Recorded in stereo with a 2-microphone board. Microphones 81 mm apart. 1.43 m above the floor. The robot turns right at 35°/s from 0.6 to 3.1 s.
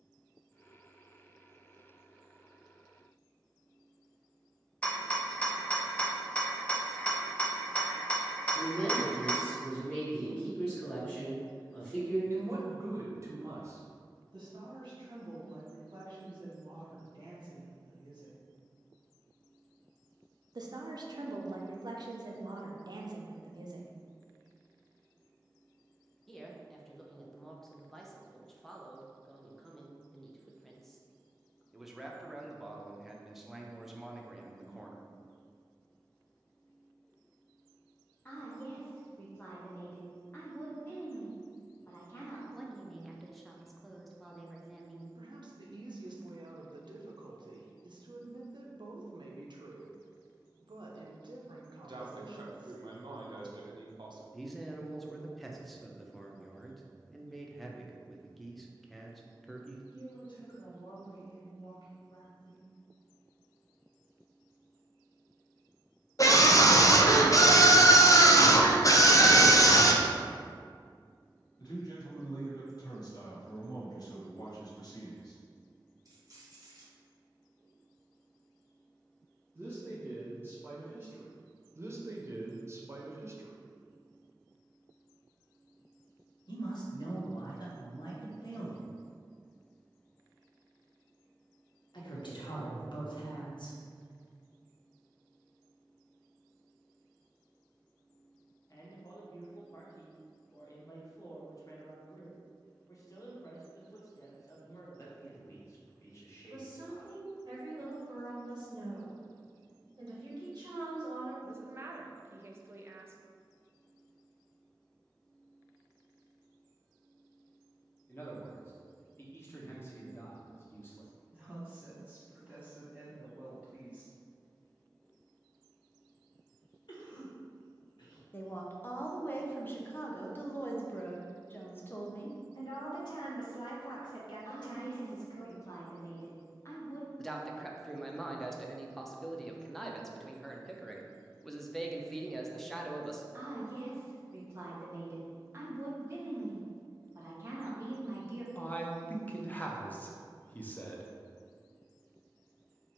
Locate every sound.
4.8 s a rattle: 15° left (ahead or behind), 0.7 m
8.6 s a woman speaking: 5° left (ahead or behind), 1.2 m
12.3 s a man speaking: 35° right (ahead or behind), 0.8 m
14.3 s a woman speaking: 65° right (ahead or behind), 2.0 m
20.6 s a woman speaking: 60° right (ahead or behind), 0.7 m
26.3 s a woman speaking: 5° left (ahead or behind), 0.6 m
31.7 s a man speaking: centre (ahead or behind), 0.6 m
38.2 s a woman speaking: 20° left (ahead or behind), 0.7 m
42.5 s a woman speaking: centre (ahead or behind), 0.5 m
45.1 s a woman speaking: 75° right (ahead or behind), 0.7 m
51.8 s a man speaking: 75° right (ahead or behind), 0.8 m
54.3 s a man speaking: centre (ahead or behind), 0.6 m
59.9 s a woman speaking: 75° left (ahead or behind), 1.4 m
66.2 s a scream: 45° left (ahead or behind), 0.6 m
71.6 s a man speaking: 55° left (ahead or behind), 1.3 m
76.0 s keys jangling: 45° right (ahead or behind), 1.3 m
79.5 s a man speaking: 30° right (ahead or behind), 1.0 m
81.8 s a man speaking: 35° right (ahead or behind), 0.7 m
86.5 s a man speaking: 60° left (ahead or behind), 1.2 m
91.9 s a woman speaking: 75° left (ahead or behind), 1.2 m
98.7 s a man speaking: 45° left (ahead or behind), 1.0 m
105.0 s a man speaking: 35° left (ahead or behind), 1.1 m
106.5 s a woman speaking: 60° right (ahead or behind), 1.9 m
111.4 s a woman speaking: 30° right (ahead or behind), 0.5 m
118.1 s a man speaking: 30° left (ahead or behind), 1.0 m
121.3 s a woman speaking: 15° right (ahead or behind), 1.0 m
126.9 s a cough: 65° left (ahead or behind), 1.2 m
128.3 s a woman speaking: 25° left (ahead or behind), 0.7 m
132.6 s a woman speaking: 65° left (ahead or behind), 0.9 m
134.4 s a woman speaking: 35° left (ahead or behind), 1.0 m
137.2 s a man speaking: 5° left (ahead or behind), 0.5 m
143.3 s a woman speaking: 35° right (ahead or behind), 1.0 m
148.6 s a man speaking: 20° left (ahead or behind), 0.6 m